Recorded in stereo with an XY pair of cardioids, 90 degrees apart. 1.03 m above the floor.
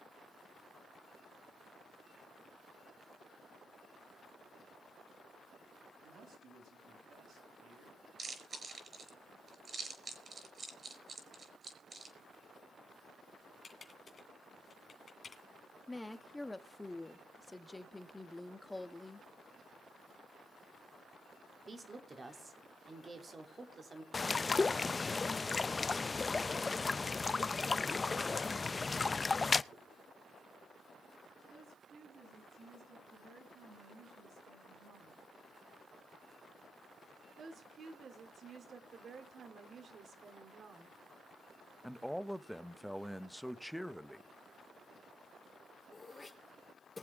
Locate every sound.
6.0 s a man speaking: 70° right, 7 m
8.2 s chewing: 40° right, 5 m
13.6 s typing on a keyboard: 40° left, 2.5 m
15.9 s a woman speaking: 15° left, 1.3 m
21.6 s a woman speaking: 35° right, 3 m
24.1 s a bird: 30° left, 0.5 m
29.7 s a hiss: 50° right, 4 m
31.5 s a woman speaking: 65° right, 7.5 m
37.4 s a woman speaking: 55° right, 3 m
41.8 s a man speaking: straight ahead, 0.7 m
45.9 s throat clearing: 30° left, 4 m